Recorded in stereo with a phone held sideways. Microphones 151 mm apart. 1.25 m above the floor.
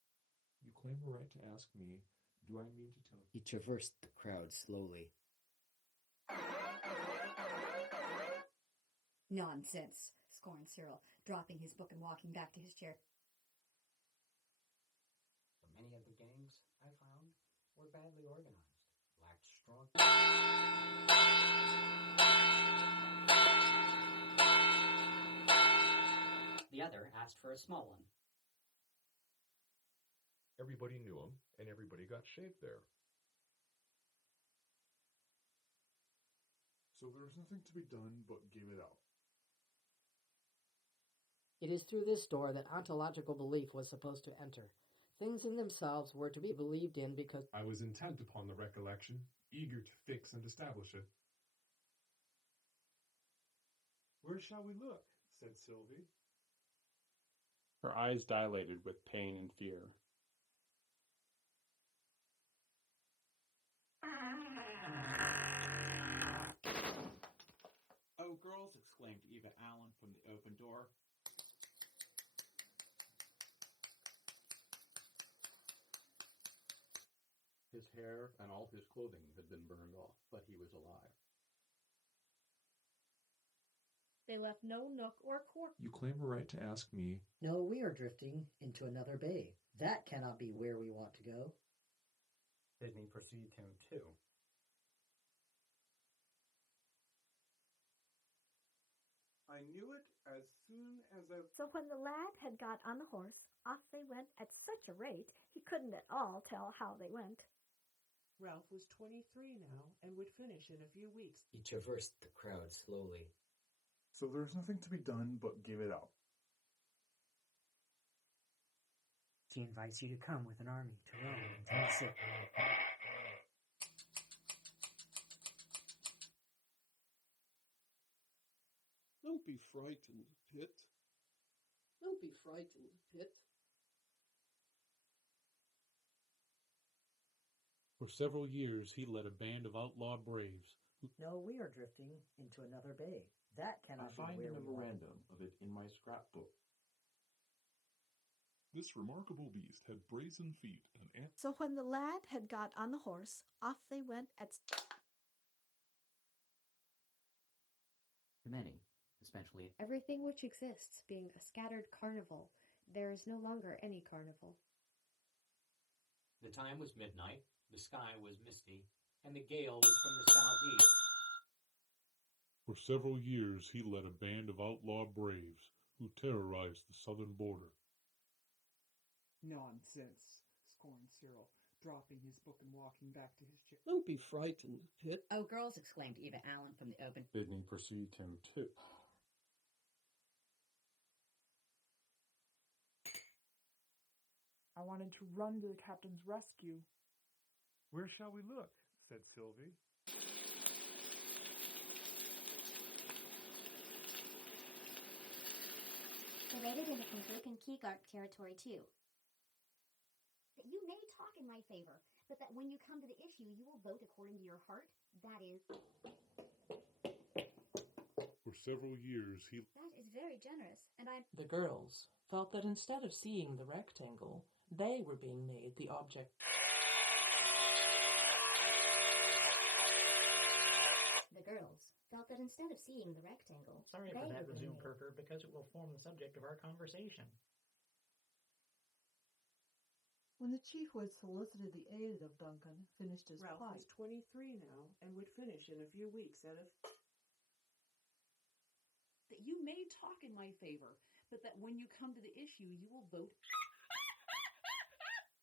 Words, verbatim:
You claim the right to ask me, do I mean to tell you? He traversed the crowd slowly. Nonsense, scorned Cyril, dropping his book and walking back to his chair. Many of the gangs, I found, were badly organized, lacked strong... The other asked for a small one. Everybody knew him, and everybody got shaved there. So there's nothing to be done but give it up. It is through this door that ontological belief was supposed to enter. Things in themselves were to be believed in because... I was intent upon the recollection, eager to fix and establish it. Where shall we look? Said Sylvie. Her eyes dilated with pain and fear. Oh, girls, exclaimed Eva Allen from the open door. His hair and all his clothing had been burned off, but he was alive. They left no nook or corner. You claim a right to ask me. No, we are drifting into another bay. That cannot be where we want to go. Sydney perceived him too. I knew it as soon as I... So when the lad had got on the horse, off they went at such a rate, he couldn't at all tell how they went. Ralph was twenty-three now, and would finish in a few weeks. He traversed the crowd slowly. So there's nothing to be done but give it up. He invites you to come with an army to Rome in ten six. Don't be frightened, Pitt. Don't be frightened, Pitt. For several years, he led a band of outlaw braves. Who... No, we are drifting into another bay. That cannot I be find a memorandum of it in my scrapbook. This remarkable beast had brazen feet and ant... So when the lad had got on the horse, off they went at... To many, especially... Everything which exists being a scattered carnival, there is no longer any carnival. The time was midnight, the sky was misty, and the gale was from the southeast. For several years he led a band of outlaw braves who terrorized the southern border. Nonsense, scorned Cyril, dropping his book and walking back to his chair. Don't be frightened, Pitt. Oh, girls, exclaimed Eva Allen from the open... Sydney perceived him, too. I wanted to run to the captain's rescue. Where shall we look? Said Sylvie. They raided into Kincook and Keegark territory, too. That you may talk in my favor, but that when you come to the issue, you will vote according to your heart. That is... For several years, he... That is very generous, and I'm... The girls felt that instead of seeing the rectangle, they were being made the object... The girls felt that instead of seeing the rectangle... Sorry for that, resumed Kirker, because it will form the subject of our conversation. When the chief who had solicited the aid of Duncan finished his Ralph plight... was twenty-three now, and would finish in a few weeks out of... That you may talk in my favor, but that when you come to the issue, you will vote...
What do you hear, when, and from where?
0.6 s a man speaking: 70° right (ahead or behind), 1.7 m; by 3.2 s 35° left (ahead or behind), 1.9 m
3.3 s a man speaking: 60° left (ahead or behind), 0.7 m
6.3 s an alarm: 5° left (ahead or behind), 1.3 m
9.3 s a woman speaking: 60° right (ahead or behind), 1.0 m
15.6 s a man speaking: 45° left (ahead or behind), 2.5 m
19.9 s a bell: 35° left (ahead or behind), 0.7 m
26.7 s a man speaking: 40° left (ahead or behind), 2.5 m
30.6 s a man speaking: 10° left (ahead or behind), 0.9 m
36.9 s a man speaking: 50° left (ahead or behind), 1.6 m
41.6 s a man speaking: 35° left (ahead or behind), 0.6 m
47.5 s a man speaking: 65° right (ahead or behind), 1.7 m
54.2 s a man speaking: 50° left (ahead or behind), 1.7 m
57.8 s a man speaking: 40° right (ahead or behind), 0.6 m
64.0 s a squeak: 10° right (ahead or behind), 0.6 m
66.6 s a gunshot: 5° left (ahead or behind), 1.0 m
68.2 s a woman speaking: 50° left (ahead or behind), 1.0 m
71.2 s scissors: 30° right (ahead or behind), 0.5 m
77.7 s a man speaking: 25° right (ahead or behind), 1.1 m
84.3 s a woman speaking: 70° right (ahead or behind), 0.7 m
85.8 s a man speaking: centre (ahead or behind), 0.8 m
87.4 s a man speaking: 70° right (ahead or behind), 1.1 m
92.8 s a man speaking: 15° right (ahead or behind), 1.4 m
99.5 s a man speaking: 20° left (ahead or behind), 2 m
101.5 s a woman speaking: 10° left (ahead or behind), 0.6 m
108.4 s a woman speaking: 70° right (ahead or behind), 1.8 m
111.5 s a man speaking: 40° left (ahead or behind), 2 m
114.1 s a man speaking: 20° left (ahead or behind), 1.2 m
119.5 s a man speaking: 20° right (ahead or behind), 0.8 m
121.1 s breathing: 55° left (ahead or behind), 0.7 m
123.8 s scissors: 35° left (ahead or behind), 1.5 m
129.2 s a woman speaking: 55° left (ahead or behind), 0.6 m
132.0 s a woman speaking: 35° left (ahead or behind), 2 m
138.0 s a man speaking: 45° right (ahead or behind), 0.6 m
141.2 s a man speaking: 15° left (ahead or behind), 1.1 m
144.0 s a woman speaking: 40° left (ahead or behind), 1.6 m
148.7 s a man speaking: 55° right (ahead or behind), 0.7 m
151.4 s a woman speaking: centre (ahead or behind), 0.5 m
154.7 s crushing: 5° left (ahead or behind), 0.6 m
158.4 s a man speaking: 25° left (ahead or behind), 0.7 m
159.8 s a woman speaking: 65° left (ahead or behind), 0.6 m
166.4 s a man speaking: 40° left (ahead or behind), 2.5 m
169.8 s a buzzer: 40° left (ahead or behind), 0.5 m
172.7 s a man speaking: 45° right (ahead or behind), 0.5 m
179.4 s a woman speaking: 65° left (ahead or behind), 0.7 m
183.9 s a woman speaking: 45° right (ahead or behind), 0.6 m
185.3 s a woman speaking: 75° right (ahead or behind), 0.8 m
187.3 s a man speaking: 35° right (ahead or behind), 0.8 m
188.8 s whispering: 30° left (ahead or behind), 2 m
193.1 s a clink: 45° left (ahead or behind), 0.6 m
194.8 s a woman speaking: 15° right (ahead or behind), 0.7 m
197.9 s a man speaking: 10° left (ahead or behind), 0.6 m
200.1 s frying: 5° left (ahead or behind), 0.6 m
206.5 s a woman speaking: 5° left (ahead or behind), 2.0 m
210.6 s a woman speaking: 60° right (ahead or behind), 1.0 m
215.7 s running footsteps: 40° right (ahead or behind), 1.6 m; by 218.3 s 30° left (ahead or behind), 1.8 m
218.4 s a man speaking: 75° left (ahead or behind), 0.6 m
219.8 s a woman speaking: 75° right (ahead or behind), 0.9 m
221.3 s a woman speaking: 40° right (ahead or behind), 1.1 m
226.4 s hammering: 10° left (ahead or behind), 0.6 m
231.3 s a woman speaking: 60° left (ahead or behind), 1.2 m
233.9 s a man speaking: 10° left (ahead or behind), 1.8 m
240.4 s a woman speaking: 25° left (ahead or behind), 1.5 m
243.4 s a woman speaking: 20° left (ahead or behind), 1.8 m
246.8 s a snare drum: 45° left (ahead or behind), 2 m
249.3 s a woman speaking: 70° left (ahead or behind), 0.7 m
253.4 s a squeak: 10° left (ahead or behind), 0.7 m